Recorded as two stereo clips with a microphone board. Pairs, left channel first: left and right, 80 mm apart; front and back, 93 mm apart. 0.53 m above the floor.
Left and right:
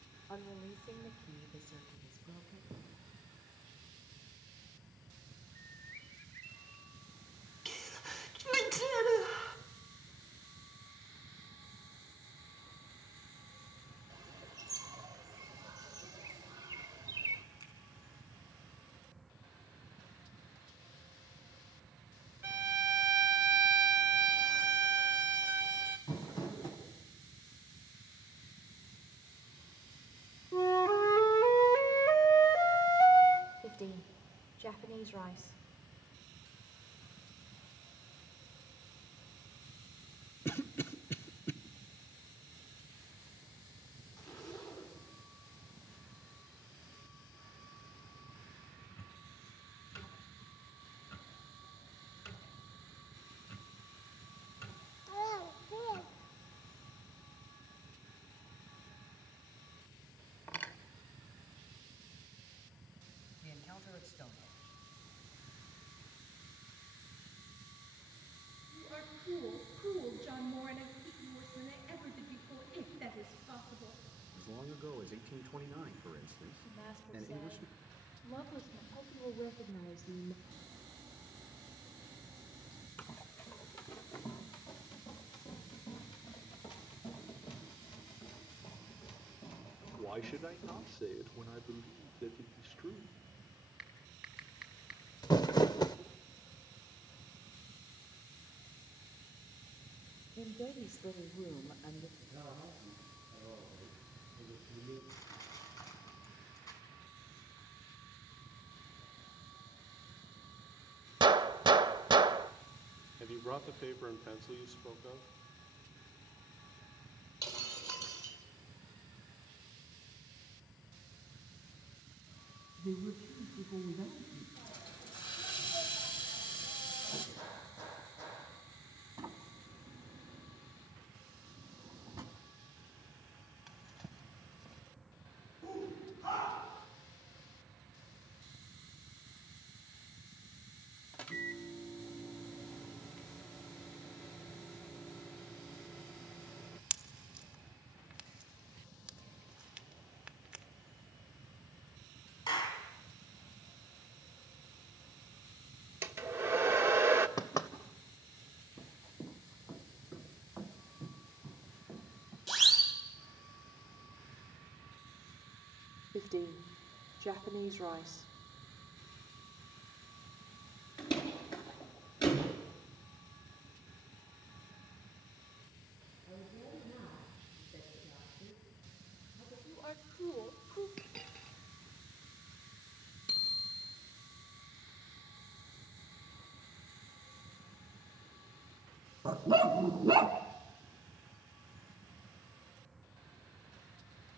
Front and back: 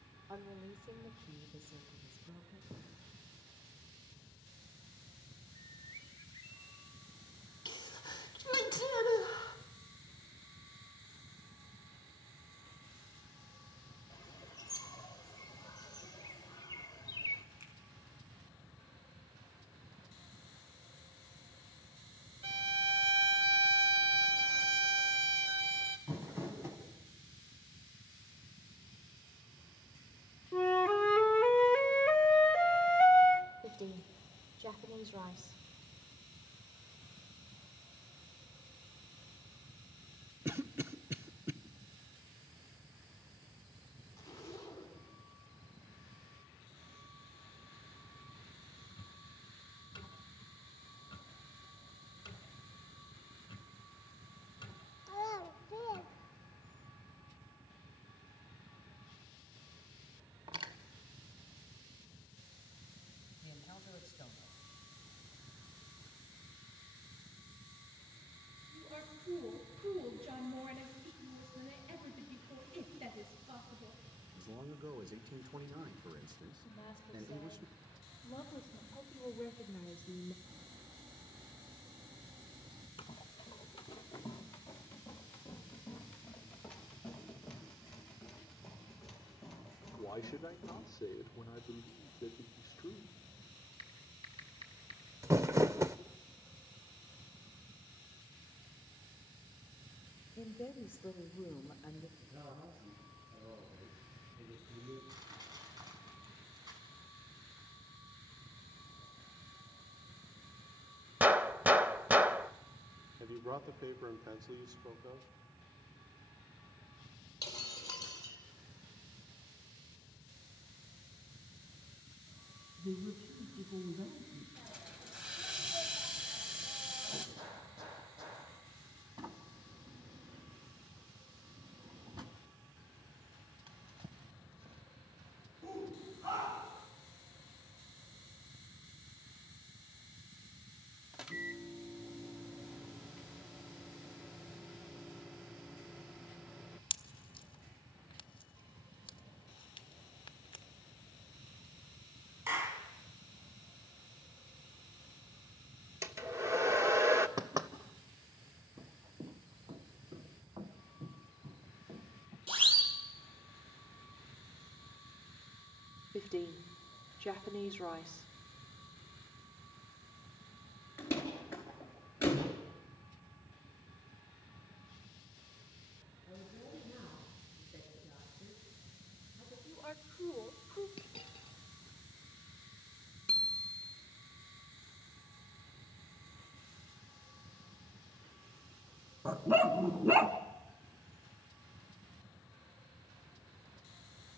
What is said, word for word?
On releasing the key, the circuit is broken. Japanese rice. The encounter at Stonehenge. You are cruel, cruel, John Moore, and I've eaten worse than I ever did before, if that is possible. As long ago as eighteen twenty-nine, for instance. The master said, English... Loveless, I hope you will recognize the... Why should I not say it when I believe that it is true? In Betty's little room under... Have you brought the paper and pencil you spoke of? They refused to go without me. fifteen. Japanese rice. Are you ready now? Said the doctor. You are cruel, cruel.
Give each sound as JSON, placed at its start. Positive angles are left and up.
{"t": 0.3, "sound": "a woman speaking", "azimuth_deg": 135, "distance_m": 1.0}
{"t": 2.7, "sound": "a thud", "azimuth_deg": -130, "distance_m": 8.0}
{"t": 5.5, "sound": "a bird", "azimuth_deg": 45, "distance_m": 4.5}
{"t": 7.7, "sound": "a sneeze", "azimuth_deg": 5, "distance_m": 1.8}
{"t": 14.1, "sound": "a bird", "azimuth_deg": -45, "distance_m": 0.7}
{"t": 17.6, "sound": "a finger snap", "azimuth_deg": 125, "distance_m": 5.5}
{"t": 22.4, "sound": "a violin", "azimuth_deg": -160, "distance_m": 1.2}
{"t": 26.1, "sound": "crumpling", "azimuth_deg": 120, "distance_m": 5.0}
{"t": 30.5, "sound": "a flute", "azimuth_deg": 75, "distance_m": 1.1}
{"t": 33.6, "sound": "a woman speaking", "azimuth_deg": 150, "distance_m": 1.7}
{"t": 40.5, "sound": "a cough", "azimuth_deg": 130, "distance_m": 0.8}
{"t": 44.2, "sound": "a zipper", "azimuth_deg": 55, "distance_m": 4.5}
{"t": 48.9, "sound": "a cupboard door", "azimuth_deg": 40, "distance_m": 3.5}
{"t": 55.1, "sound": "a child speaking", "azimuth_deg": 50, "distance_m": 0.8}
{"t": 60.5, "sound": "cutlery clinking", "azimuth_deg": 155, "distance_m": 0.8}
{"t": 63.4, "sound": "a man speaking", "azimuth_deg": 35, "distance_m": 3.0}
{"t": 68.7, "sound": "a woman speaking", "azimuth_deg": -175, "distance_m": 6.5}
{"t": 74.3, "sound": "a man speaking", "azimuth_deg": -155, "distance_m": 1.4}
{"t": 76.7, "sound": "a woman speaking", "azimuth_deg": 35, "distance_m": 1.7}
{"t": 78.9, "sound": "a woman speaking", "azimuth_deg": 70, "distance_m": 1.4}
{"t": 80.4, "sound": "a crack", "azimuth_deg": -160, "distance_m": 8.5}
{"t": 83.0, "sound": "running footsteps", "azimuth_deg": 25, "distance_m": 3.0}
{"t": 90.0, "sound": "a man speaking", "azimuth_deg": 0, "distance_m": 1.2}
{"t": 93.8, "sound": "typing on a keyboard", "azimuth_deg": -175, "distance_m": 2.5}
{"t": 95.2, "sound": "crumpling", "azimuth_deg": 120, "distance_m": 0.5}
{"t": 100.4, "sound": "a woman speaking", "azimuth_deg": 60, "distance_m": 1.5}
{"t": 102.2, "sound": "a man speaking", "azimuth_deg": -130, "distance_m": 7.5}
{"t": 105.1, "sound": "crushing", "azimuth_deg": 135, "distance_m": 5.0}
{"t": 111.2, "sound": "a gunshot", "azimuth_deg": -110, "distance_m": 0.5}
{"t": 113.2, "sound": "a man speaking", "azimuth_deg": 175, "distance_m": 1.2}
{"t": 117.4, "sound": "breaking glass", "azimuth_deg": 50, "distance_m": 4.5}
{"t": 122.8, "sound": "a woman speaking", "azimuth_deg": 175, "distance_m": 3.5}
{"t": 124.5, "sound": "a hiss", "azimuth_deg": 100, "distance_m": 3.0}
{"t": 127.4, "sound": "a gunshot", "azimuth_deg": 150, "distance_m": 9.5}
{"t": 129.2, "sound": "a sliding door", "azimuth_deg": -140, "distance_m": 2.0}
{"t": 133.7, "sound": "a drawer", "azimuth_deg": 180, "distance_m": 1.8}
{"t": 135.6, "sound": "a shout", "azimuth_deg": 125, "distance_m": 4.0}
{"t": 141.1, "sound": "a microwave", "azimuth_deg": 120, "distance_m": 0.8}
{"t": 146.9, "sound": "a pop", "azimuth_deg": -15, "distance_m": 0.6}
{"t": 152.5, "sound": "a clap", "azimuth_deg": 115, "distance_m": 3.5}
{"t": 156.0, "sound": "a hair dryer", "azimuth_deg": -140, "distance_m": 0.9}
{"t": 157.4, "sound": "knocking", "azimuth_deg": 130, "distance_m": 1.3}
{"t": 158.8, "sound": "footsteps", "azimuth_deg": 150, "distance_m": 0.6}
{"t": 162.5, "sound": "a siren", "azimuth_deg": 180, "distance_m": 3.5}
{"t": 166.1, "sound": "a woman speaking", "azimuth_deg": -75, "distance_m": 1.0}
{"t": 171.0, "sound": "a door slam", "azimuth_deg": 65, "distance_m": 6.0}
{"t": 176.3, "sound": "a woman speaking", "azimuth_deg": 100, "distance_m": 9.5}
{"t": 179.7, "sound": "a woman speaking", "azimuth_deg": 70, "distance_m": 1.6}
{"t": 181.0, "sound": "a dropped coin", "azimuth_deg": 15, "distance_m": 1.8}
{"t": 183.3, "sound": "a bicycle bell", "azimuth_deg": 80, "distance_m": 4.0}
{"t": 189.2, "sound": "a dog barking", "azimuth_deg": -115, "distance_m": 1.1}